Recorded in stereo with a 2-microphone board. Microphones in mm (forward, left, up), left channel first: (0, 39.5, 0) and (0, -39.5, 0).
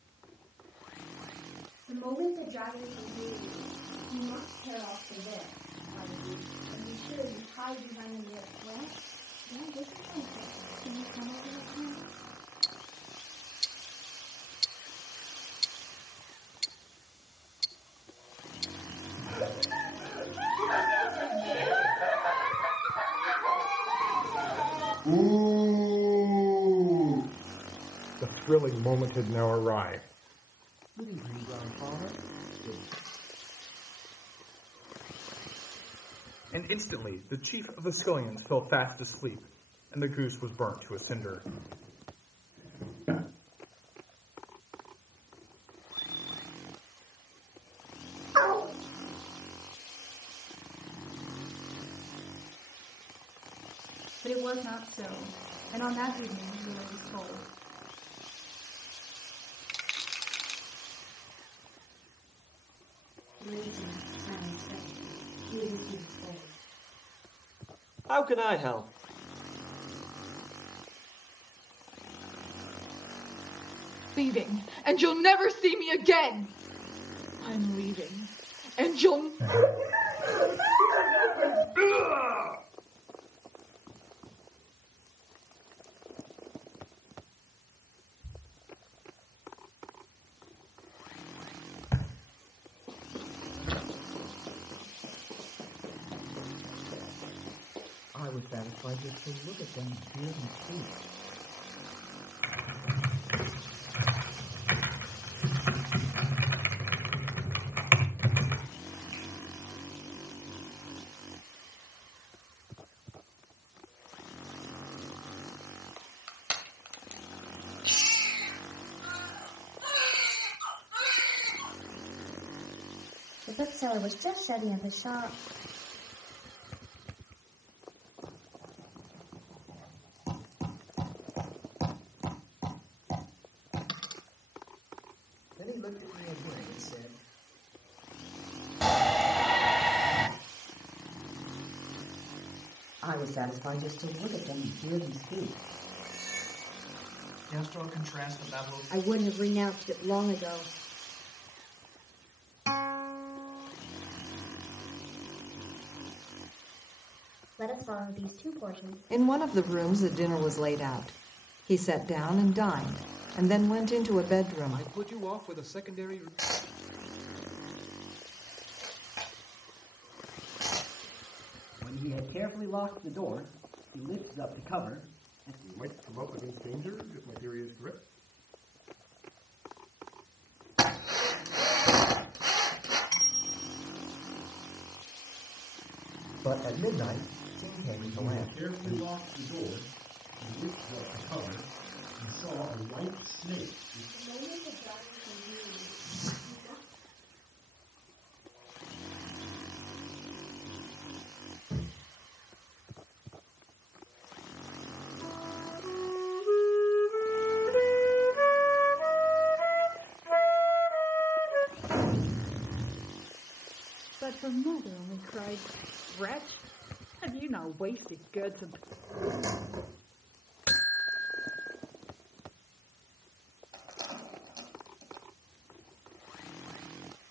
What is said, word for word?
The moment the dragon comes near you, you must tear off the veil, and be sure you hide behind the mirror. Well, yeah, this is my thing. Can you come over with me? Ooh! The thrilling moment had now arrived. Good evening, Grandfather. And instantly, the chief of the scullions fell fast asleep, and the goose was burnt to a cinder. But it was not so, and on that evening, Luna was told. How can I help? Leaving, and you'll never see me again. I'm leaving, and you'll... I was satisfied just to look at them, hear them speak. The bookseller was just setting up his shop. Then he looked at me again and said, I was satisfied just to look at them and hear them speak. Canst thou contrast with that book? I wouldn't have renounced it long ago. Let us borrow these two portions. In one of the rooms, the dinner was laid out. He sat down and dined, and then went into a bedroom. I put you off with a secondary... When he had carefully locked the door, he lifted up the cover, and... You might come up against danger if my theory is correct. But at midnight, Ting came into land. He carefully locked the door, and lifted up the cover, and saw a white snake. The moment the dragon came near you, but her mother only cried, "Wretch, have you not wasted goods and..."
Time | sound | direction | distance
1.9 | a woman speaking | 40° right (ahead or behind) | 4.5 m
8.6 | a woman speaking | 55° right (ahead or behind) | 3.5 m
12.6 | ticking | 5° right (ahead or behind) | 0.5 m
19.2 | a giggle | 10° right (ahead or behind) | 2 m
25.1 | a shout | 65° right (ahead or behind) | 3.5 m
28.2 | a man speaking | 25° left (ahead or behind) | 0.9 m
31.0 | a man speaking | 65° right (ahead or behind) | 3.5 m
32.9 | a dropped coin | 60° right (ahead or behind) | 4.5 m
36.5 | a man speaking | 35° left (ahead or behind) | 1.0 m
41.5 | a drawer | 30° right (ahead or behind) | 2.5 m
45.9 | a bell | 75° right (ahead or behind) | 4.5 m
48.4 | a dog barking | 70° right (ahead or behind) | 0.9 m
54.2 | a woman speaking | 5° left (ahead or behind) | 2.5 m
59.7 | a rattle | 5° right (ahead or behind) | 1.4 m
63.4 | a woman speaking | 30° right (ahead or behind) | 7 m
68.1 | a man speaking | centre (ahead or behind) | 0.8 m
74.2 | a shout | 10° left (ahead or behind) | 0.9 m
79.4 | a giggle | 45° right (ahead or behind) | 1.0 m
81.8 | a scream | 20° right (ahead or behind) | 3 m
88.2 | a thud | 40° left (ahead or behind) | 0.9 m
92.9 | running footsteps | 80° right | 7 m
98.1 | a woman speaking | 25° left (ahead or behind) | 1.2 m
102.4 | typing on a keyboard | 30° right (ahead or behind) | 1.7 m
109.1 | a finger snap | 55° right (ahead or behind) | 7 m
116.0 | crushing | 15° right (ahead or behind) | 1.5 m
117.8 | a baby crying | 65° right (ahead or behind) | 4.5 m
123.5 | a woman speaking | 55° right (ahead or behind) | 1.6 m
128.2 | typing on a keyboard | 35° right (ahead or behind) | 10 m
133.9 | a dropped coin | 85° left | 1.3 m
135.6 | a man speaking | 50° left (ahead or behind) | 2 m
138.8 | a shout | centre (ahead or behind) | 2.5 m
143.0 | a woman speaking | 55° right (ahead or behind) | 2.5 m
146.0 | a squeak | 35° right (ahead or behind) | 4.5 m
147.5 | a man speaking | 10° right (ahead or behind) | 3 m
148.9 | a woman speaking | 15° left (ahead or behind) | 1.0 m
152.7 | a guitar | 45° right (ahead or behind) | 0.7 m
157.6 | a woman speaking | 15° right (ahead or behind) | 1.7 m
159.1 | a woman speaking | 5° left (ahead or behind) | 0.8 m
164.7 | a man speaking | centre (ahead or behind) | 1.3 m
166.4 | a camera shutter | 40° right (ahead or behind) | 6.5 m
171.8 | a man speaking | 15° left (ahead or behind) | 2 m
175.6 | a man speaking | 40° right (ahead or behind) | 2.5 m
180.8 | a drill | 65° right (ahead or behind) | 3.5 m
183.1 | a bell | 65° left (ahead or behind) | 2 m
186.4 | a man speaking | 40° left (ahead or behind) | 2 m
187.9 | a man speaking | 25° right (ahead or behind) | 5.5 m
194.1 | a woman speaking | 80° right | 6 m
196.0 | a whoosh | 55° right (ahead or behind) | 5.5 m
201.7 | a thud | 60° right (ahead or behind) | 7 m
205.2 | a flute | 30° left (ahead or behind) | 0.9 m
211.8 | a gunshot | 40° right (ahead or behind) | 5 m
214.2 | a woman speaking | 15° left (ahead or behind) | 0.8 m
218.9 | a drawer | 50° right (ahead or behind) | 0.8 m
220.7 | a buzzer | 15° left (ahead or behind) | 2 m
223.7 | a rattle | 65° right (ahead or behind) | 2.5 m